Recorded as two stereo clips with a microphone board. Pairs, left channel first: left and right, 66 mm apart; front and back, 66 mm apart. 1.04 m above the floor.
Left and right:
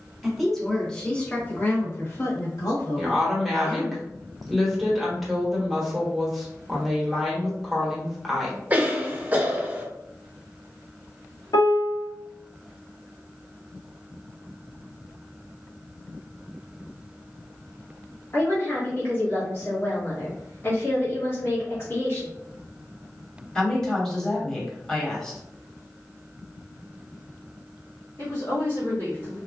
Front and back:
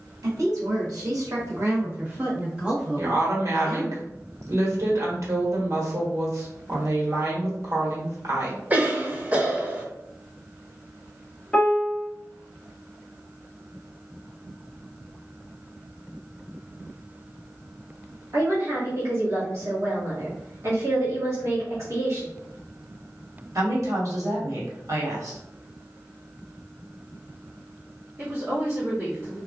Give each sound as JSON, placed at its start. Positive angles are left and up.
{"t": 0.2, "sound": "a woman speaking", "azimuth_deg": 180, "distance_m": 1.3}
{"t": 3.0, "sound": "a woman speaking", "azimuth_deg": 180, "distance_m": 1.2}
{"t": 8.7, "sound": "a cough", "azimuth_deg": -135, "distance_m": 0.7}
{"t": 11.5, "sound": "a piano", "azimuth_deg": 75, "distance_m": 0.7}
{"t": 18.3, "sound": "a woman speaking", "azimuth_deg": 140, "distance_m": 1.5}
{"t": 23.6, "sound": "a woman speaking", "azimuth_deg": 170, "distance_m": 1.4}
{"t": 28.2, "sound": "a woman speaking", "azimuth_deg": 130, "distance_m": 1.8}